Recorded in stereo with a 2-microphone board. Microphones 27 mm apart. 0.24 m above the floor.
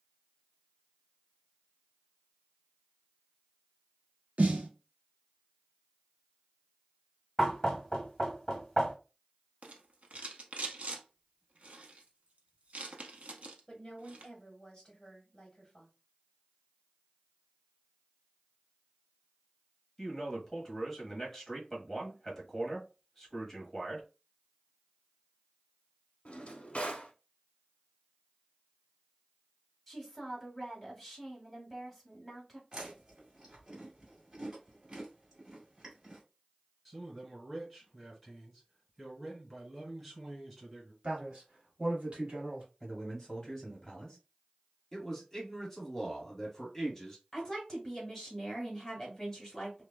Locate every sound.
4.4 s a snare drum: 70° right (ahead or behind), 0.6 m
7.4 s knocking: 20° left (ahead or behind), 1.1 m
9.6 s a rattle: 60° right (ahead or behind), 0.6 m
13.7 s a woman speaking: 30° left (ahead or behind), 1.0 m
20.0 s a man speaking: 10° left (ahead or behind), 1.1 m
26.2 s a drawer: 55° left (ahead or behind), 0.7 m
29.9 s a woman speaking: centre (ahead or behind), 1.3 m
32.7 s chewing: 25° right (ahead or behind), 1.6 m
36.9 s a man speaking: 10° right (ahead or behind), 1.8 m
41.0 s a man speaking: 45° right (ahead or behind), 1.4 m
42.8 s a man speaking: 20° left (ahead or behind), 1.5 m
44.9 s a man speaking: 10° left (ahead or behind), 1.5 m
47.3 s a woman speaking: 20° left (ahead or behind), 1.4 m